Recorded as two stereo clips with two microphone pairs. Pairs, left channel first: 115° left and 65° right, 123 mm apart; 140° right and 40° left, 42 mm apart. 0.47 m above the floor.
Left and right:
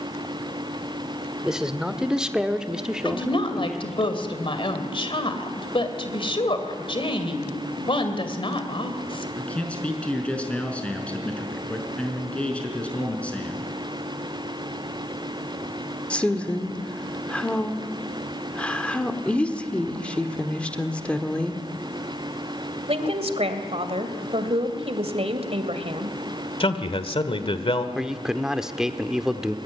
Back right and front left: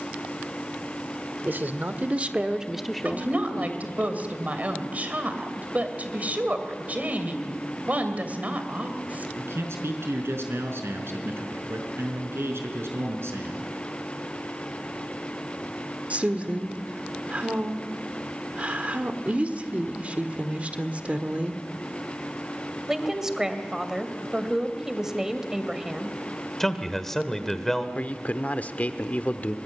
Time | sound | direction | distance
1.4 | a man speaking | 20° left | 1.6 m
3.0 | a woman speaking | 85° left | 2.5 m
9.4 | a man speaking | 35° left | 4.5 m
16.1 | a woman speaking | 45° left | 1.4 m
22.9 | a woman speaking | 40° right | 2 m
26.6 | a man speaking | 140° left | 1.6 m
27.9 | a man speaking | 150° right | 0.9 m